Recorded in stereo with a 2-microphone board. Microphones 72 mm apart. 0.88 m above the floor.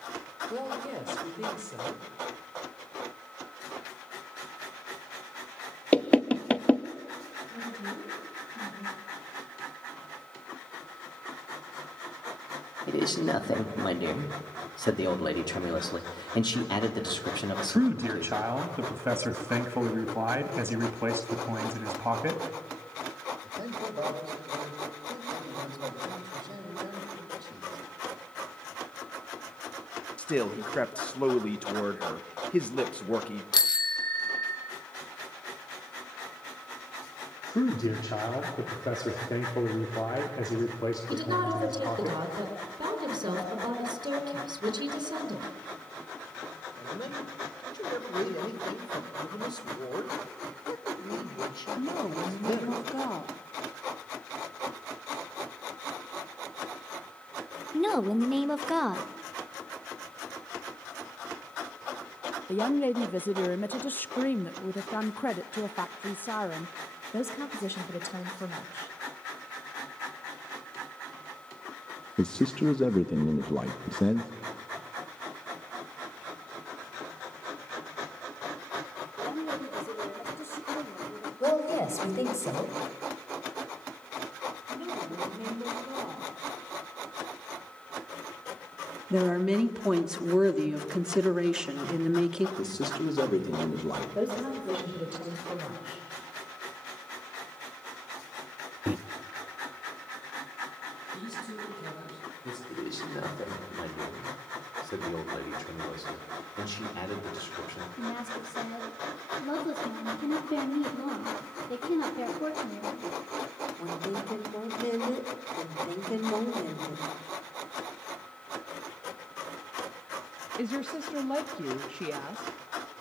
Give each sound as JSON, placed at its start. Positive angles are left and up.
{"t": 0.5, "sound": "a woman speaking", "side_deg": -10, "distance_m": 4.0}
{"t": 5.9, "sound": "knocking", "side_deg": 15, "distance_m": 0.7}
{"t": 7.5, "sound": "a woman speaking", "side_deg": 0, "distance_m": 6.5}
{"t": 12.9, "sound": "a man speaking", "side_deg": 70, "distance_m": 2.0}
{"t": 17.7, "sound": "a man speaking", "side_deg": -35, "distance_m": 1.7}
{"t": 23.4, "sound": "a man speaking", "side_deg": -55, "distance_m": 5.0}
{"t": 30.2, "sound": "a man speaking", "side_deg": 15, "distance_m": 0.9}
{"t": 33.5, "sound": "a bicycle bell", "side_deg": 70, "distance_m": 2.0}
{"t": 37.5, "sound": "a man speaking", "side_deg": 55, "distance_m": 2.5}
{"t": 41.1, "sound": "a woman speaking", "side_deg": -75, "distance_m": 4.5}
{"t": 46.8, "sound": "a man speaking", "side_deg": 65, "distance_m": 3.0}
{"t": 51.8, "sound": "a woman speaking", "side_deg": 45, "distance_m": 1.6}
{"t": 57.7, "sound": "a woman speaking", "side_deg": -5, "distance_m": 0.8}
{"t": 62.5, "sound": "a woman speaking", "side_deg": 25, "distance_m": 0.6}
{"t": 67.1, "sound": "a woman speaking", "side_deg": 35, "distance_m": 1.4}
{"t": 72.2, "sound": "a man speaking", "side_deg": 10, "distance_m": 0.8}
{"t": 79.2, "sound": "a woman speaking", "side_deg": 35, "distance_m": 3.0}
{"t": 81.4, "sound": "a woman speaking", "side_deg": 40, "distance_m": 3.0}
{"t": 84.7, "sound": "a woman speaking", "side_deg": -20, "distance_m": 4.0}
{"t": 89.1, "sound": "a woman speaking", "side_deg": -10, "distance_m": 1.2}
{"t": 92.6, "sound": "a man speaking", "side_deg": 60, "distance_m": 2.5}
{"t": 94.2, "sound": "a woman speaking", "side_deg": -15, "distance_m": 3.5}
{"t": 98.9, "sound": "a microwave", "side_deg": -25, "distance_m": 0.7}
{"t": 101.1, "sound": "a man speaking", "side_deg": 70, "distance_m": 9.0}
{"t": 102.7, "sound": "a man speaking", "side_deg": 55, "distance_m": 3.5}
{"t": 108.0, "sound": "a woman speaking", "side_deg": 70, "distance_m": 2.5}
{"t": 113.8, "sound": "a woman speaking", "side_deg": 25, "distance_m": 2.0}
{"t": 120.6, "sound": "a woman speaking", "side_deg": -10, "distance_m": 1.0}